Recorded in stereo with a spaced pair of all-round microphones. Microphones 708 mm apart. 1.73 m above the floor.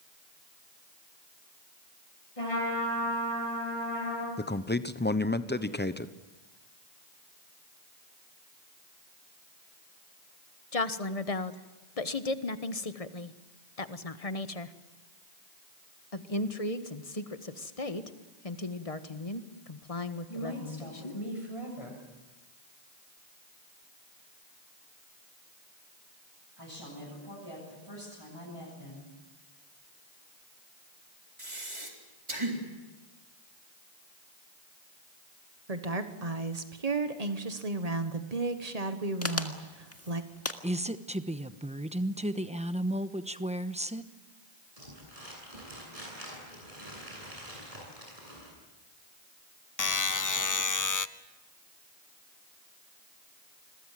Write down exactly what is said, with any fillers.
The completed monument dedicated. Jocelyn rebelled, but she did nothing secretly. That was not her nature. Of intrigues and secrets of state, continued D'Artagnan, complying with the you recommendation. You might stop with me forever. I shall never forget the first time I met them. Her dark eyes peered anxiously around the big, shadowy room, like... Is it to be a burden to the animal which wears it?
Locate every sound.
2.4 s a trumpet: 50° left (ahead or behind), 10 m
4.4 s a man speaking: 15° left (ahead or behind), 0.9 m
10.7 s a woman speaking: 55° left (ahead or behind), 1.3 m
16.1 s a woman speaking: 55° left (ahead or behind), 1.6 m
20.3 s a woman speaking: 50° left (ahead or behind), 8 m
26.6 s a woman speaking: 35° left (ahead or behind), 9 m
31.4 s breathing: 45° right (ahead or behind), 4 m
35.7 s a woman speaking: 60° right (ahead or behind), 1.6 m
39.2 s a crack: 20° left (ahead or behind), 1.7 m
40.6 s a woman speaking: 10° right (ahead or behind), 1.0 m
44.8 s crumpling: 55° right (ahead or behind), 9.5 m
49.8 s a buzzer: 30° left (ahead or behind), 0.6 m